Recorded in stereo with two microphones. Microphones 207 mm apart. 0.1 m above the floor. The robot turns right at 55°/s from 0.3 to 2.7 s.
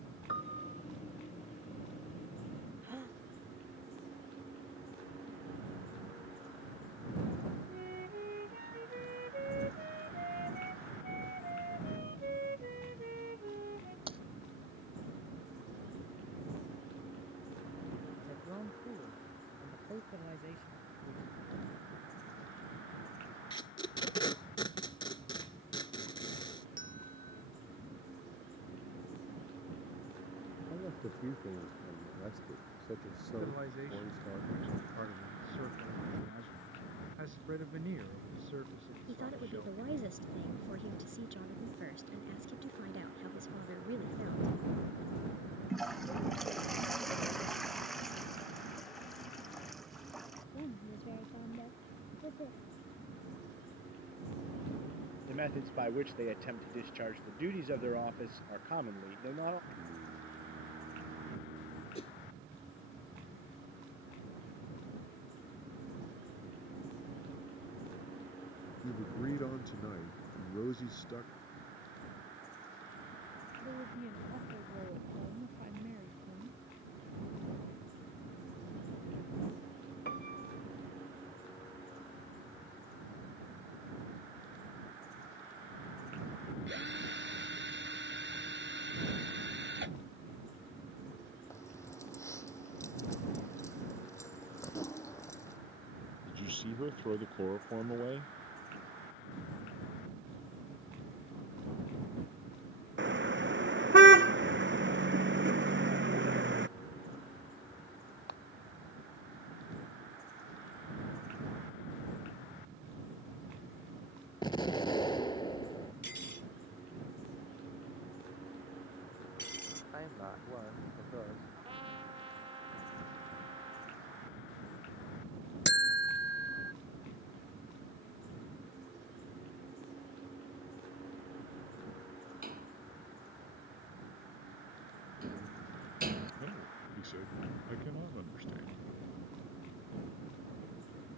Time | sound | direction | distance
0.3 | a piano | 65° left (ahead or behind) | ?
2.8 | a gasp | 10° right (ahead or behind) | ?
7.7 | a flute | 50° right (ahead or behind) | ?
14.1 | keys jangling | 25° right (ahead or behind) | ?
18.2 | a man speaking | 15° right (ahead or behind) | ?
20.1 | a man speaking | 40° right (ahead or behind) | ?
23.5 | tape being pulled | 25° left (ahead or behind) | ?
26.8 | a bell | 40° right (ahead or behind) | ?
30.7 | a man speaking | centre (ahead or behind) | ?
33.4 | a man speaking | 70° right (ahead or behind) | ?
39.1 | a woman speaking | 70° right (ahead or behind) | ?
45.7 | a toilet flushing | centre (ahead or behind) | ?
50.5 | a woman speaking | 30° left (ahead or behind) | ?
55.3 | a man speaking | 45° right (ahead or behind) | ?
59.7 | singing | 45° right (ahead or behind) | ?
62.0 | a whoosh | 30° left (ahead or behind) | ?
68.8 | a man speaking | 20° left (ahead or behind) | ?
73.6 | a woman speaking | 45° right (ahead or behind) | ?
80.0 | a piano | 50° left (ahead or behind) | ?
86.7 | a drill | 60° right (ahead or behind) | ?
91.5 | keys jangling | 15° left (ahead or behind) | ?
96.3 | a man speaking | 25° right (ahead or behind) | ?
103.0 | a car horn | 60° right (ahead or behind) | ?
108.3 | a camera shutter | 60° left (ahead or behind) | ?
114.4 | an explosion | 20° left (ahead or behind) | ?
116.0 | cutlery clinking | 55° left (ahead or behind) | ?
119.9 | a man speaking | 15° right (ahead or behind) | ?
121.6 | a trumpet | 25° right (ahead or behind) | ?
125.7 | a buzzer | 60° left (ahead or behind) | ?
132.4 | a door slam | 45° right (ahead or behind) | ?
136.4 | a man speaking | 75° right (ahead or behind) | ?